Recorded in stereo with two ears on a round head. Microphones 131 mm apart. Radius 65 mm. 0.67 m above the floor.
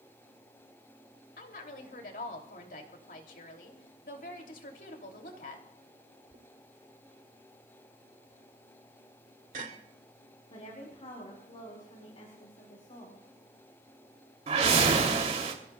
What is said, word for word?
I'm not really hurt at all, Thorndyke replied cheerily, though very disreputable to look at. But every power flows from the essence of the soul.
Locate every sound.
1.4 s a woman speaking: 60° left (ahead or behind), 2.5 m
6.3 s knocking: 60° right (ahead or behind), 2.5 m
10.5 s a woman speaking: 40° left (ahead or behind), 3.5 m
14.5 s a whoosh: 45° right (ahead or behind), 2.5 m